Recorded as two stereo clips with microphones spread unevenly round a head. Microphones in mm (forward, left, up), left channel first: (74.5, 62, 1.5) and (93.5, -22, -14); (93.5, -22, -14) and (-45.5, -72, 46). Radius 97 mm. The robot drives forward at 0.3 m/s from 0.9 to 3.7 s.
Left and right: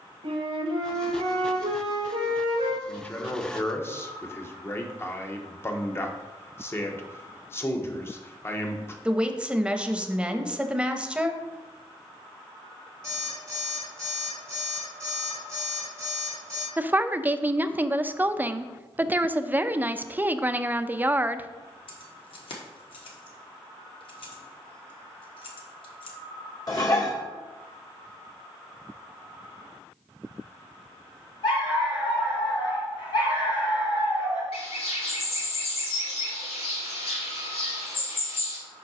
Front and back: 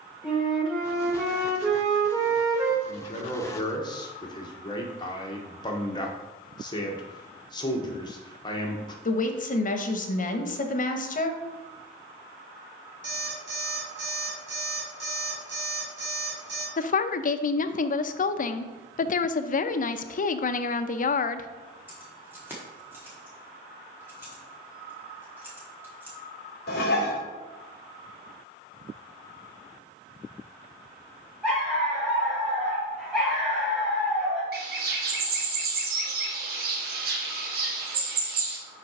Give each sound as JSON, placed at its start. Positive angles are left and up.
{"t": 0.2, "sound": "a flute", "azimuth_deg": -80, "distance_m": 1.6}
{"t": 2.9, "sound": "a man speaking", "azimuth_deg": 30, "distance_m": 1.3}
{"t": 9.1, "sound": "a woman speaking", "azimuth_deg": 0, "distance_m": 0.9}
{"t": 13.0, "sound": "an alarm clock", "azimuth_deg": 170, "distance_m": 2.5}
{"t": 16.8, "sound": "a woman speaking", "azimuth_deg": -5, "distance_m": 0.5}
{"t": 21.9, "sound": "keys jangling", "azimuth_deg": 125, "distance_m": 1.2}
{"t": 26.7, "sound": "dishes clattering", "azimuth_deg": 60, "distance_m": 1.6}
{"t": 31.4, "sound": "a dog barking", "azimuth_deg": 120, "distance_m": 2.0}
{"t": 34.5, "sound": "a bird", "azimuth_deg": 150, "distance_m": 0.8}